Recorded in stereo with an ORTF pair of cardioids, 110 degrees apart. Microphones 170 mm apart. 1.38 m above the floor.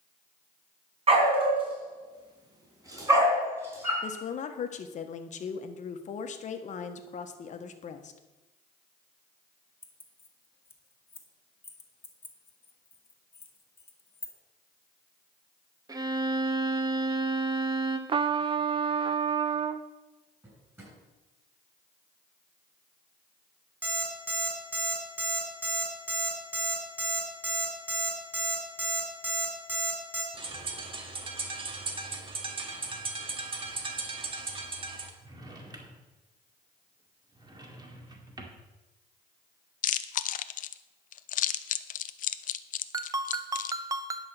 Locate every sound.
1.1 s a dog barking: 35° right, 4 m; by 3.9 s 15° right, 4.5 m
4.0 s a woman speaking: 45° left, 1.3 m
9.8 s keys jangling: 15° left, 1.8 m
15.9 s a violin: 20° right, 1.1 m
18.1 s a trumpet: 30° right, 0.6 m
20.4 s a drawer: 15° right, 7 m
23.8 s an alarm clock: 10° right, 4 m
30.3 s a bird: 30° right, 1.6 m
35.2 s a drawer: 25° right, 2 m
39.8 s chewing: 50° left, 0.6 m
42.9 s a ringtone: 20° right, 0.8 m